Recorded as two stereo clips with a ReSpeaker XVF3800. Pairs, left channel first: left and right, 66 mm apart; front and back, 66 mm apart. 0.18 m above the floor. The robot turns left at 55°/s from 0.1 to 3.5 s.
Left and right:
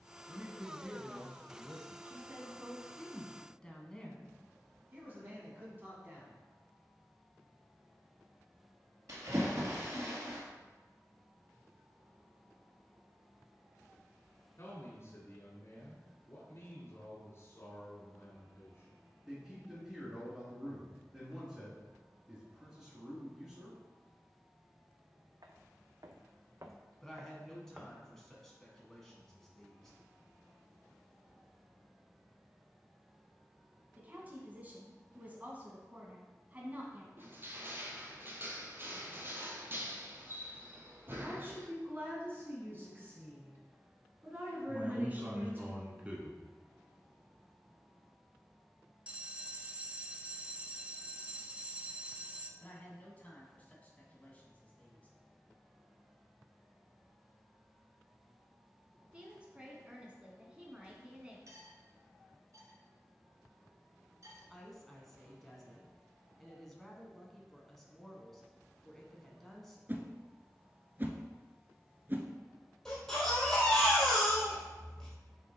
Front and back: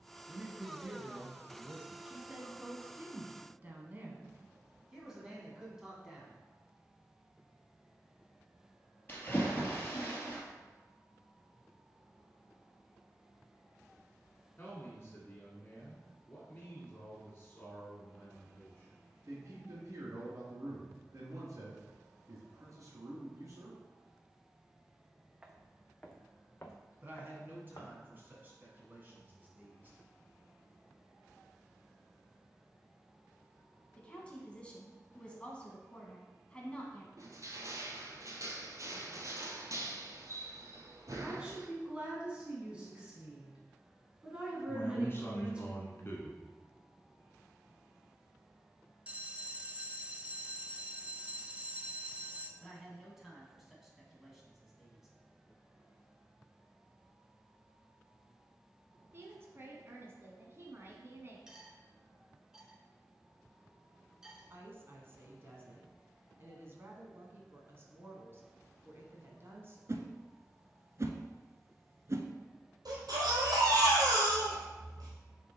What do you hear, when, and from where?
0.3 s a man speaking: 125° right, 1.1 m; by 1.9 s 145° left, 1.1 m
2.0 s a woman speaking: 120° right, 1.1 m; by 4.3 s 160° left, 1.1 m
4.9 s a man speaking: 105° right, 1.9 m
9.1 s a splash: 55° right, 2 m
14.6 s a man speaking: 65° left, 1.4 m
19.3 s a man speaking: 175° right, 2.5 m
25.4 s footsteps: 100° right, 1.0 m; by 27.9 s 25° right, 1.5 m
27.0 s a man speaking: 170° left, 1.7 m
34.0 s a woman speaking: 55° right, 1.1 m
37.2 s crushing: 145° right, 1.0 m
41.2 s a woman speaking: 115° right, 1.9 m
44.7 s a man speaking: 35° right, 1.6 m
49.1 s a bell: 140° right, 0.5 m
52.6 s a man speaking: 100° left, 1.7 m
59.1 s a woman speaking: 155° right, 1.3 m
61.5 s cutlery clinking: 100° right, 1.3 m
64.5 s a woman speaking: 175° left, 1.3 m
69.9 s a whoosh: 145° right, 0.7 m
72.8 s a baby crying: 170° left, 2.5 m